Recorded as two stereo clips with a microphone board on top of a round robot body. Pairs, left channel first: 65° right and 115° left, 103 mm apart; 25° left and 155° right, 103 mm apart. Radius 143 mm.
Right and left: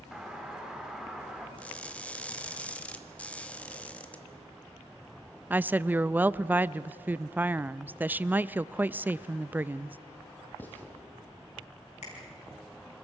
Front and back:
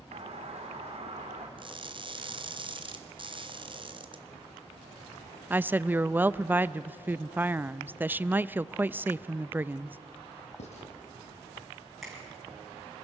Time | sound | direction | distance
0.1 | a doorbell | 165° right | 2.5 m
1.6 | crushing | 145° right | 1.5 m
5.5 | a woman speaking | 160° left | 0.5 m
10.6 | writing | 5° left | 1.8 m
12.0 | a finger snap | 70° right | 8 m